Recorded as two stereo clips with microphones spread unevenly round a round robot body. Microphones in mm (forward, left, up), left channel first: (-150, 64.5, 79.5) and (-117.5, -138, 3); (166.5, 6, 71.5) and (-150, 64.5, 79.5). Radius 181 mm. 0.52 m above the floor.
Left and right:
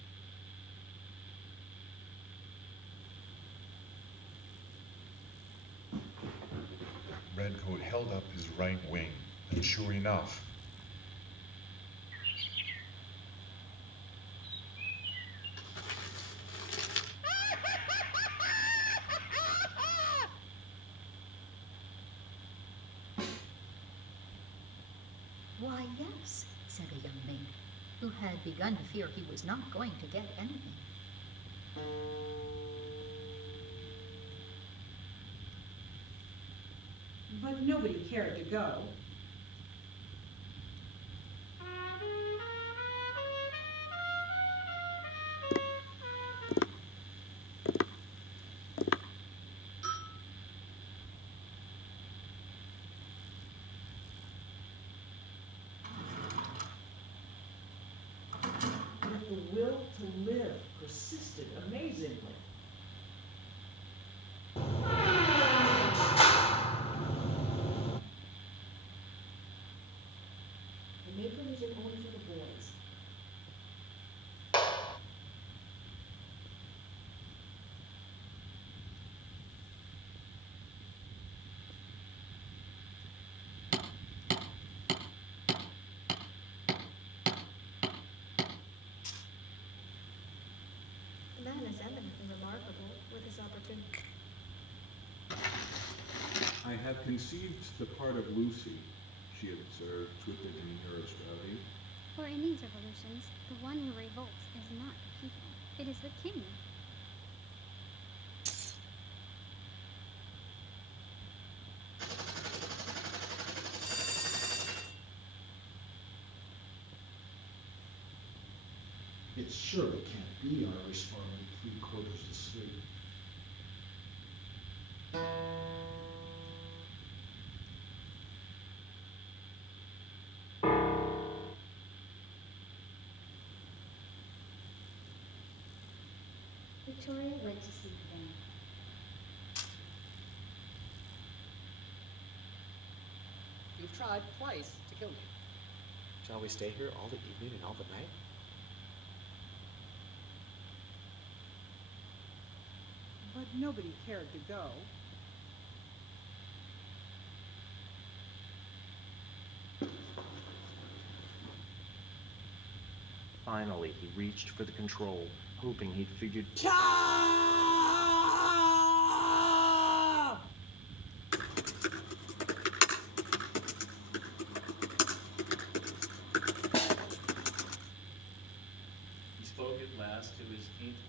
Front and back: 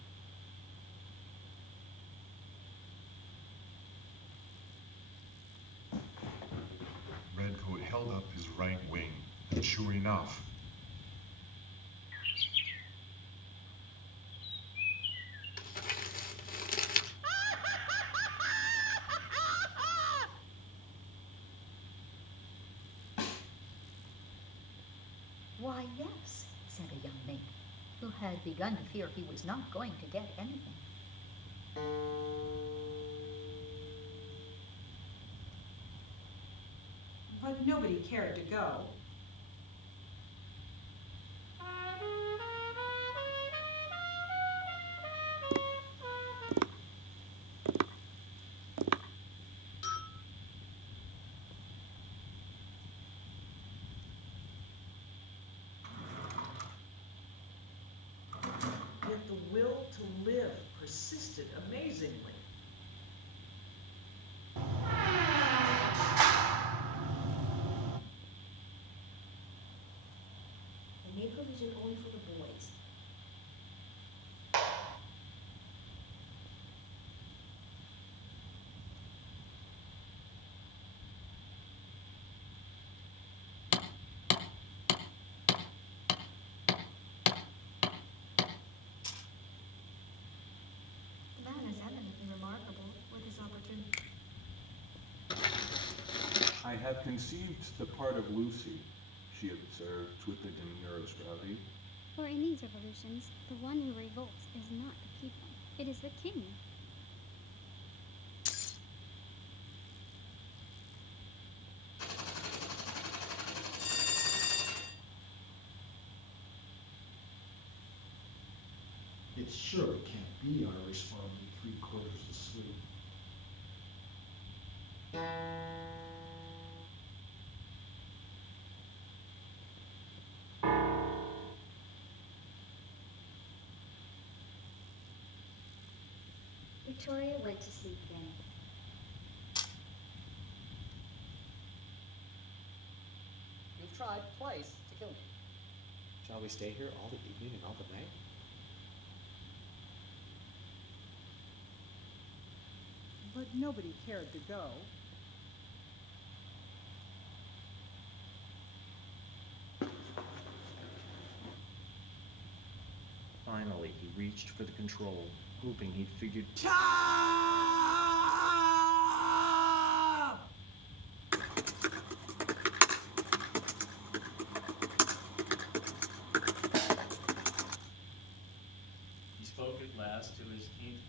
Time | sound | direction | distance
5.9 | footsteps | 35° right | 1.8 m
7.3 | a man speaking | 150° left | 3 m
9.5 | a thud | 70° left | 3 m
12.1 | a bird | 5° right | 3.5 m
15.6 | crumpling | 50° left | 2 m
17.2 | laughter | 155° left | 1.2 m
23.2 | a snare drum | 10° right | 4 m
25.6 | a woman speaking | 95° right | 2.5 m
31.8 | a guitar | 50° left | 5.5 m
37.3 | a woman speaking | 30° right | 5.5 m
41.6 | a trumpet | 95° left | 5 m
45.5 | tapping | 135° left | 0.6 m
49.8 | a bell | 15° right | 9 m
55.8 | a drawer | 130° right | 4 m
59.0 | a woman speaking | straight ahead | 7 m
64.6 | a door slam | 170° left | 1.4 m
71.0 | a woman speaking | 25° right | 7 m
74.5 | a clap | 175° left | 1.7 m
83.7 | hammering | 30° right | 1.6 m
89.0 | a camera shutter | 65° left | 5.5 m
91.4 | a woman speaking | 145° left | 3 m
93.9 | a finger snap | 5° left | 1.4 m
95.3 | crumpling | 65° left | 1.7 m
96.6 | a man speaking | 85° left | 3.5 m
102.2 | a woman speaking | 55° right | 0.7 m
108.5 | keys jangling | 55° right | 0.7 m
112.0 | typing on a keyboard | 45° right | 7.5 m
113.8 | a bell | 40° left | 8.5 m
119.4 | a man speaking | 55° right | 5.5 m
125.1 | a guitar | 85° right | 9 m
130.6 | a piano | 165° left | 2.0 m
136.9 | a woman speaking | 35° left | 2.5 m
139.6 | a camera shutter | 65° left | 1.2 m
143.8 | a man speaking | 110° right | 3.5 m
146.2 | a man speaking | 125° right | 2.5 m
153.2 | a woman speaking | 80° right | 1.1 m
159.8 | running footsteps | 40° left | 3 m
163.5 | a man speaking | 140° right | 1.7 m
166.6 | a scream | 175° left | 1.5 m
171.3 | typing on a keyboard | 85° left | 3 m
176.7 | a snare drum | 165° left | 1.6 m
179.4 | a man speaking | 55° right | 4 m